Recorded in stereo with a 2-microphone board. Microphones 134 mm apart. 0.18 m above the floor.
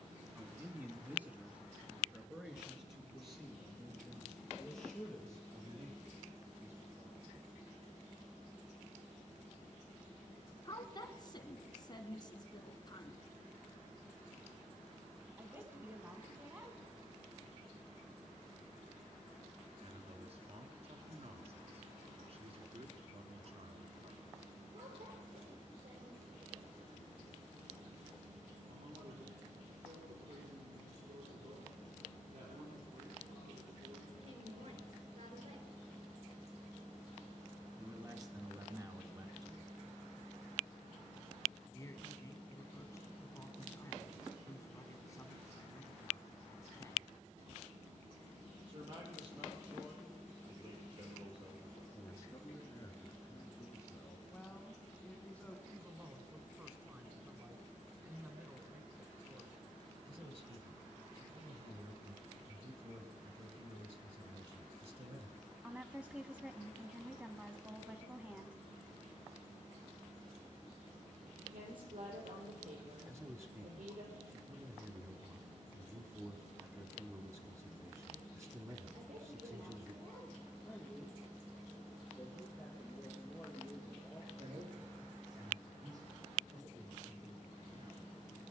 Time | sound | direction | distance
0.3 | a man speaking | 20° right (ahead or behind) | 1.5 m
5.5 | a man speaking | 50° right (ahead or behind) | 4.5 m
10.7 | a woman speaking | 35° left (ahead or behind) | 1.5 m
15.4 | a woman speaking | 15° right (ahead or behind) | 1.3 m
19.8 | a man speaking | 50° right (ahead or behind) | 1.8 m
24.7 | a woman speaking | 75° right (ahead or behind) | 4.5 m
28.7 | a man speaking | 65° right (ahead or behind) | 4.5 m
34.1 | a woman speaking | 60° right (ahead or behind) | 3.5 m
37.8 | a man speaking | 30° right (ahead or behind) | 1.8 m
41.7 | a man speaking | 25° left (ahead or behind) | 1.6 m
48.7 | a man speaking | 40° right (ahead or behind) | 6 m
51.9 | a man speaking | 25° left (ahead or behind) | 2.5 m
54.3 | a woman speaking | 10° left (ahead or behind) | 1.3 m
55.7 | a man speaking | 20° right (ahead or behind) | 1.1 m
60.0 | a man speaking | 45° right (ahead or behind) | 2 m
65.6 | a woman speaking | 10° right (ahead or behind) | 1.2 m
71.4 | a woman speaking | 75° right (ahead or behind) | 5.5 m
73.1 | a man speaking | 20° right (ahead or behind) | 1.1 m
78.9 | a woman speaking | 70° right (ahead or behind) | 3 m
80.7 | a man speaking | 5° left (ahead or behind) | 4 m
84.4 | a man speaking | 60° right (ahead or behind) | 9 m